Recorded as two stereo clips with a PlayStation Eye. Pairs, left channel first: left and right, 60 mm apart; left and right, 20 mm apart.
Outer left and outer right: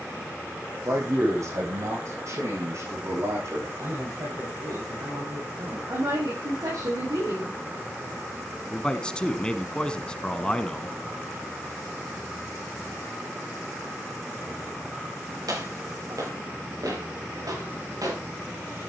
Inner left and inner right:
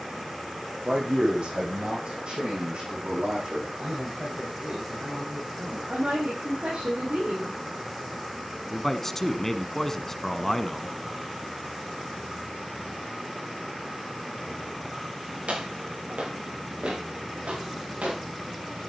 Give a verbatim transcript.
Five years had not changed the laughter. I haven't cut their face in how long they've come. A mighty confession indeed. The bites, too, may be poisonous for all I know.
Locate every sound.
0.8 s a man speaking: 60° right (ahead or behind), 6.5 m; by 3.7 s 55° right (ahead or behind), 9 m
3.8 s a man speaking: 80° right, 7.5 m
5.9 s a woman speaking: 80° right, 6.5 m
8.7 s a man speaking: 15° left (ahead or behind), 1.1 m
15.5 s footsteps: 85° right, 7 m; by 18.2 s 80° right, 6.5 m